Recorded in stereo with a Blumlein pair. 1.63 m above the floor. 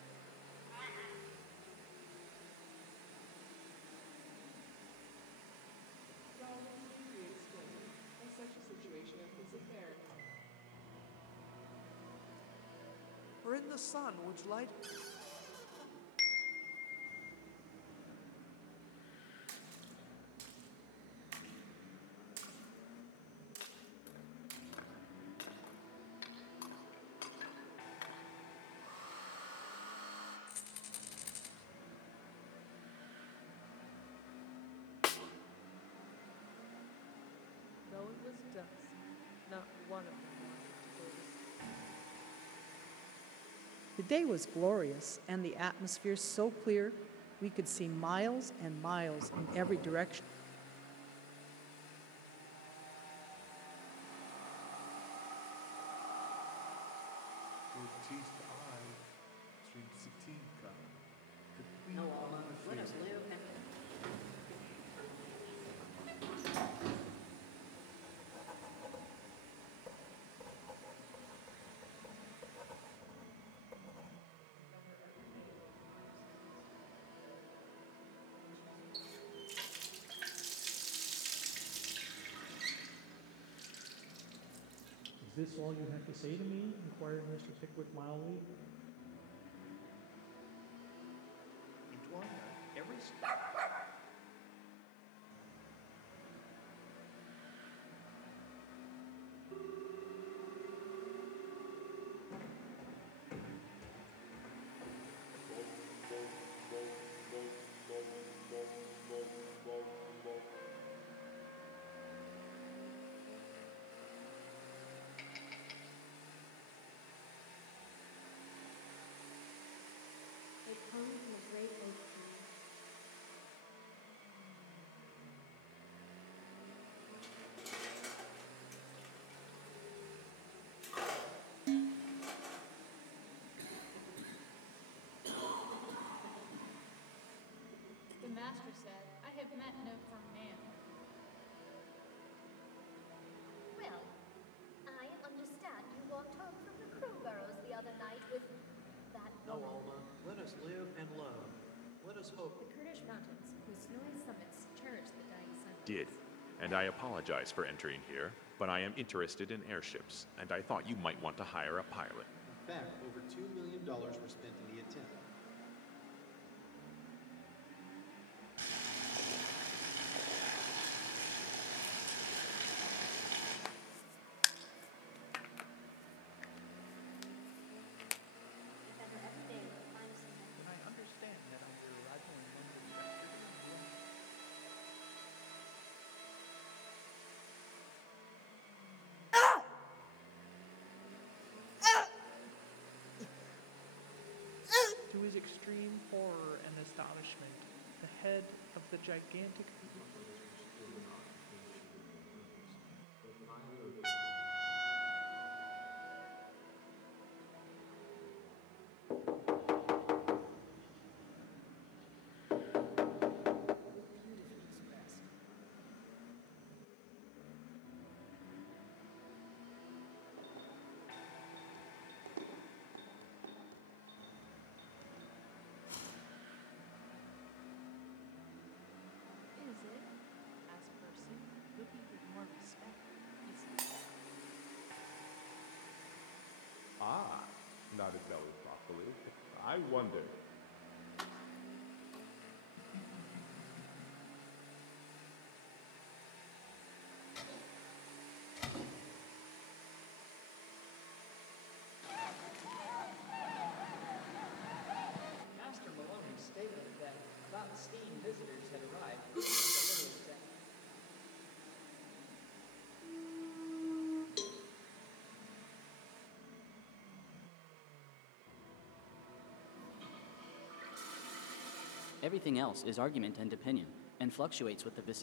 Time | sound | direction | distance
0.7 | a cat meowing | 20° right | 6 m
6.3 | a woman speaking | 20° right | 5 m
10.1 | a microwave | 40° right | 2.5 m
13.4 | a woman speaking | 55° left | 1.0 m
14.8 | a cupboard door | 10° right | 6 m
16.2 | a chime | 10° left | 2.5 m
19.5 | a splash | 50° right | 3 m
23.6 | chopping | 60° left | 3.5 m
28.8 | a hair dryer | 45° right | 9.5 m
30.5 | a rattle | 35° left | 6 m
35.0 | a snare drum | 35° left | 1.2 m
37.9 | a woman speaking | 30° left | 1.6 m
41.6 | a thud | 60° right | 4.5 m
44.0 | a woman speaking | 20° right | 0.7 m
49.2 | knocking | 65° right | 10 m
52.2 | frying | 60° right | 9.5 m
57.7 | a man speaking | 15° left | 3.5 m
61.9 | a man speaking | 50° left | 4 m
63.5 | a sliding door | 45° right | 1.1 m
67.7 | writing | 10° left | 7.5 m
74.6 | a woman speaking | 60° right | 7 m
78.9 | a running tap | 25° right | 2.5 m
85.2 | a man speaking | 40° right | 1.6 m
91.9 | a man speaking | 40° left | 2.5 m
93.2 | a dog barking | 35° right | 3.5 m
99.5 | a ringtone | 40° right | 2.5 m
102.3 | footsteps | 30° left | 6.5 m
105.5 | singing | 30° left | 4 m
110.5 | a trumpet | 35° left | 3 m
115.2 | tapping | 15° left | 6.5 m
120.7 | a woman speaking | 65° left | 1.5 m
127.2 | cutlery clinking | straight ahead | 3 m
131.7 | dishes clattering | 45° right | 2.5 m
133.6 | a cough | 65° right | 8 m
138.2 | a woman speaking | straight ahead | 6 m
143.7 | a woman speaking | 15° left | 8 m
149.4 | a man speaking | 20° right | 4.5 m
152.6 | a woman speaking | 45° left | 3 m
155.9 | a man speaking | 15° left | 0.8 m
162.5 | a man speaking | 10° left | 5 m
168.6 | boiling | 70° right | 5.5 m
173.7 | a crack | 25° left | 0.6 m
178.9 | a woman speaking | 40° right | 5.5 m
180.6 | a man speaking | 65° left | 1.3 m
182.9 | a violin | 50° right | 9.5 m
189.3 | a shout | 5° left | 0.6 m
195.1 | a woman speaking | 65° right | 0.7 m
199.8 | a man speaking | 25° left | 8.5 m
204.0 | a trumpet | 10° right | 1.2 m
209.1 | knocking | 30° left | 1.0 m
213.8 | a man speaking | 45° right | 3.5 m
220.4 | keys jangling | 65° right | 3 m
225.9 | a whoosh | 70° left | 4.5 m
229.6 | a woman speaking | 35° right | 1.9 m
233.8 | breaking glass | 35° right | 3.5 m
237.0 | a man speaking | 65° left | 0.8 m
241.2 | keys jangling | 5° right | 2.5 m
242.8 | laughter | 55° left | 2.5 m
247.3 | a microwave | 25° left | 8.5 m
252.0 | a bird | 30° left | 1.7 m
255.6 | a man speaking | 30° left | 5.5 m
259.4 | breathing | straight ahead | 2.5 m
263.0 | a clunk | straight ahead | 0.8 m
264.4 | a cowbell | 30° left | 1.4 m
269.7 | a toilet flushing | 35° right | 8 m
272.2 | a man speaking | 45° left | 0.8 m